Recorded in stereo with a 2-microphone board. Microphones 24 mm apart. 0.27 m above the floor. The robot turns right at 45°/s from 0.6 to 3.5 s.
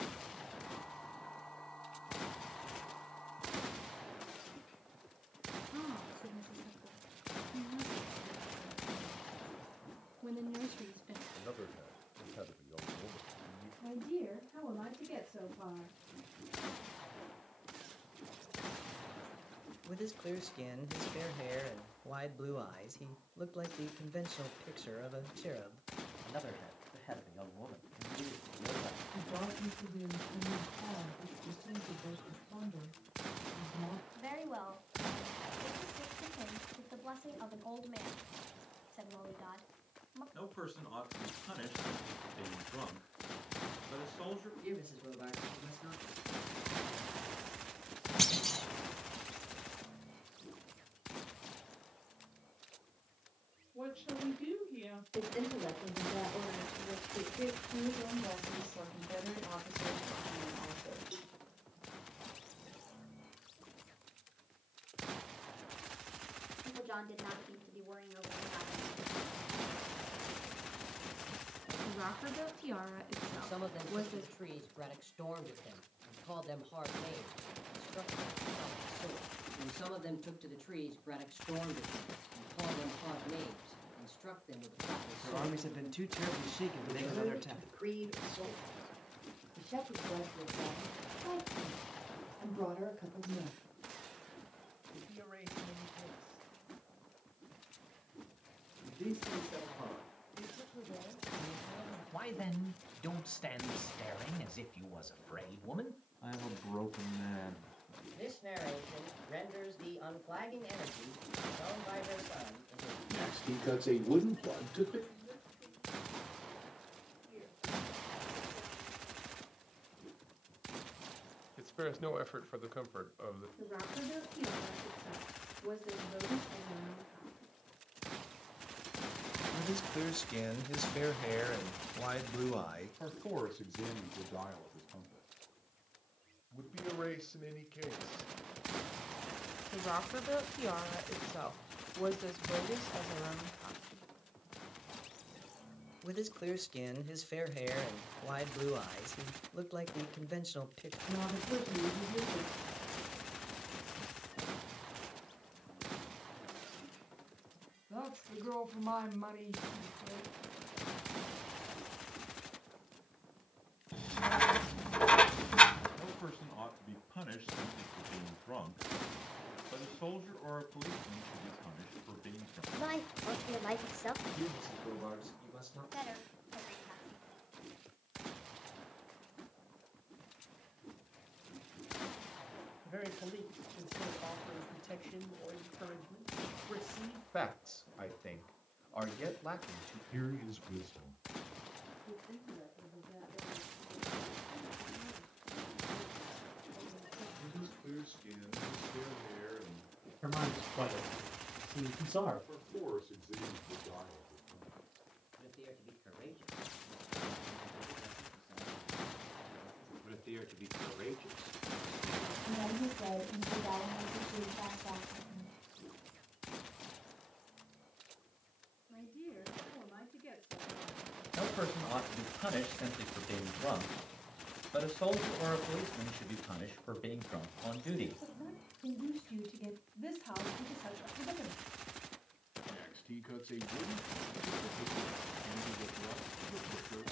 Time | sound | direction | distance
5.7 | a woman speaking | 75° right (ahead or behind) | 4 m
11.3 | a man speaking | 25° left (ahead or behind) | 0.9 m
13.8 | a woman speaking | 40° right (ahead or behind) | 8 m
19.9 | a man speaking | 20° right (ahead or behind) | 0.9 m
26.2 | a man speaking | 45° left (ahead or behind) | 1.7 m
29.1 | a woman speaking | 30° right (ahead or behind) | 9 m
34.1 | a woman speaking | 45° right (ahead or behind) | 2 m
40.3 | a man speaking | 5° left (ahead or behind) | 3.5 m
44.6 | a man speaking | 55° right (ahead or behind) | 6 m
48.2 | a clunk | 10° left (ahead or behind) | 0.6 m
53.7 | a woman speaking | 30° right (ahead or behind) | 6 m
55.1 | a woman speaking | 5° left (ahead or behind) | 6 m
57.4 | a woman speaking | 55° right (ahead or behind) | 5.5 m
61.1 | a cowbell | 30° right (ahead or behind) | 1.4 m
66.7 | a woman speaking | 70° right (ahead or behind) | 3.5 m
71.8 | a woman speaking | 30° right (ahead or behind) | 2.5 m
73.3 | a man speaking | 10° left (ahead or behind) | 1.3 m
79.5 | a man speaking | 20° left (ahead or behind) | 4 m
85.2 | a man speaking | 15° right (ahead or behind) | 2 m
86.9 | a man speaking | 60° right (ahead or behind) | 6 m
89.6 | a woman speaking | 20° right (ahead or behind) | 7 m
94.9 | a man speaking | 40° right (ahead or behind) | 1.7 m
98.8 | a man speaking | 65° right (ahead or behind) | 4 m
100.3 | a woman speaking | 30° left (ahead or behind) | 1.2 m
102.1 | a man speaking | 40° left (ahead or behind) | 1.6 m
106.2 | a man speaking | 50° left (ahead or behind) | 2 m
108.2 | a man speaking | 5° left (ahead or behind) | 6.5 m
113.1 | a man speaking | 40° right (ahead or behind) | 9 m
115.1 | a woman speaking | 65° right (ahead or behind) | 5.5 m
121.6 | a man speaking | 10° right (ahead or behind) | 1.1 m
123.6 | a woman speaking | 40° right (ahead or behind) | 7 m
129.5 | a man speaking | 20° left (ahead or behind) | 1.1 m
133.0 | a man speaking | centre (ahead or behind) | 1.7 m
136.5 | a man speaking | 20° left (ahead or behind) | 1.5 m
139.7 | a woman speaking | 15° left (ahead or behind) | 1.0 m
146.0 | a man speaking | 5° right (ahead or behind) | 0.9 m
151.1 | a woman speaking | 5° right (ahead or behind) | 7.5 m
157.9 | a woman speaking | 40° right (ahead or behind) | 2.5 m
163.9 | writing | 45° left (ahead or behind) | 0.9 m
166.0 | a man speaking | 50° left (ahead or behind) | 1.4 m
172.7 | a woman speaking | 15° left (ahead or behind) | 1.0 m
174.3 | a man speaking | 25° right (ahead or behind) | 9 m
175.9 | a woman speaking | 10° right (ahead or behind) | 1.8 m
182.8 | a man speaking | 15° right (ahead or behind) | 1.4 m
187.3 | a man speaking | 25° left (ahead or behind) | 1.7 m
190.1 | a man speaking | 5° right (ahead or behind) | 3 m
192.1 | a woman speaking | 45° right (ahead or behind) | 6.5 m
197.4 | a man speaking | 60° right (ahead or behind) | 5 m
200.2 | a man speaking | 45° right (ahead or behind) | 6 m
202.5 | a man speaking | 10° right (ahead or behind) | 9.5 m
205.4 | a man speaking | 5° right (ahead or behind) | 3 m
210.0 | a man speaking | 40° right (ahead or behind) | 3 m
212.5 | a woman speaking | 40° right (ahead or behind) | 2.5 m
218.9 | a woman speaking | 70° left (ahead or behind) | 3.5 m
221.3 | a man speaking | 35° left (ahead or behind) | 1.7 m
228.2 | a woman speaking | 15° left (ahead or behind) | 2 m
232.7 | a man speaking | 60° left (ahead or behind) | 2.0 m